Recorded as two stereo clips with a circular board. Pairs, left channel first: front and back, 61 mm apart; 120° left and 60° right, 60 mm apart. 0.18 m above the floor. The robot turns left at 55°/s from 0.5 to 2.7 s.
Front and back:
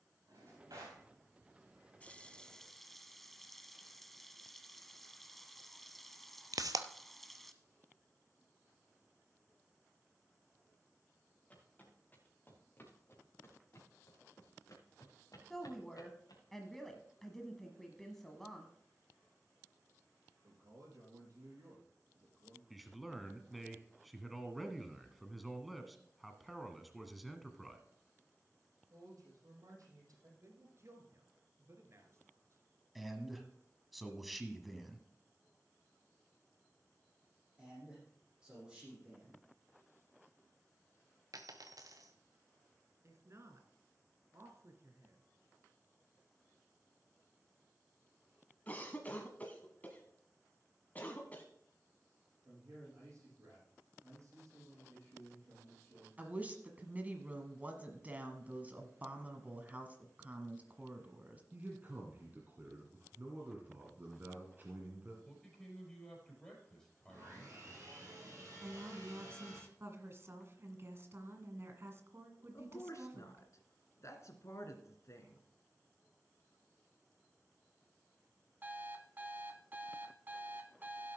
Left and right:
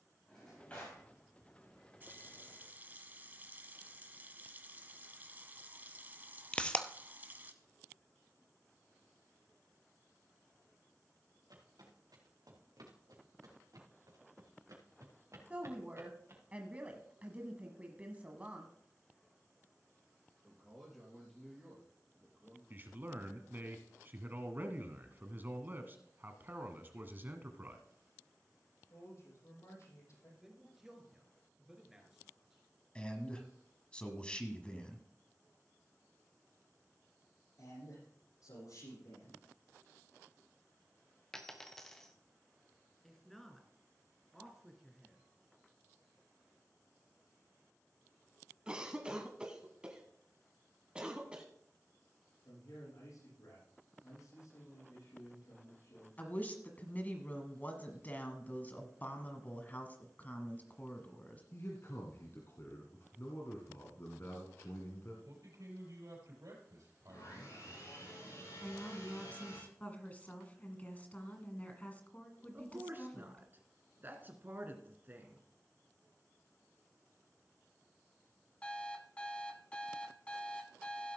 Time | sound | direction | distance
0.3 | a drawer | 160° right | 6 m
2.0 | a running tap | 45° right | 0.9 m
6.5 | a pop | 170° right | 0.7 m
11.5 | footsteps | 65° right | 4 m
15.5 | a woman speaking | 80° right | 1.1 m
20.4 | a man speaking | 155° right | 3.5 m
22.7 | a man speaking | 90° right | 1.4 m
28.9 | a woman speaking | 150° left | 5.5 m
30.4 | a man speaking | 145° right | 2.5 m
33.0 | a man speaking | 95° left | 1.3 m
37.6 | a man speaking | 105° left | 7.5 m
41.3 | a dropped coin | 160° right | 1.5 m
43.0 | a woman speaking | 155° right | 1.8 m
48.7 | a cough | 10° right | 1.1 m
52.5 | a man speaking | 135° left | 7.5 m
56.2 | a woman speaking | 145° left | 1.3 m
61.5 | a man speaking | 135° left | 1.8 m
65.2 | a man speaking | 80° right | 5 m
67.1 | sawing | 135° left | 6 m
68.6 | a woman speaking | 170° left | 1.8 m
72.5 | a woman speaking | 10° right | 1.9 m
78.6 | an alarm clock | 170° left | 0.9 m